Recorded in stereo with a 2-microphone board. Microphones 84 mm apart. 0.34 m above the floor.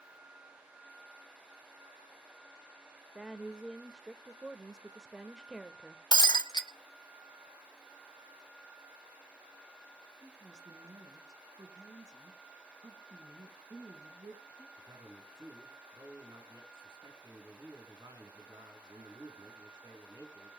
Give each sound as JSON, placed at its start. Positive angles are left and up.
{"t": 3.1, "sound": "a woman speaking", "side_deg": -10, "distance_m": 0.9}
{"t": 6.1, "sound": "breaking glass", "side_deg": 55, "distance_m": 1.3}
{"t": 10.2, "sound": "a woman speaking", "side_deg": -45, "distance_m": 4.5}
{"t": 14.8, "sound": "a man speaking", "side_deg": -65, "distance_m": 4.5}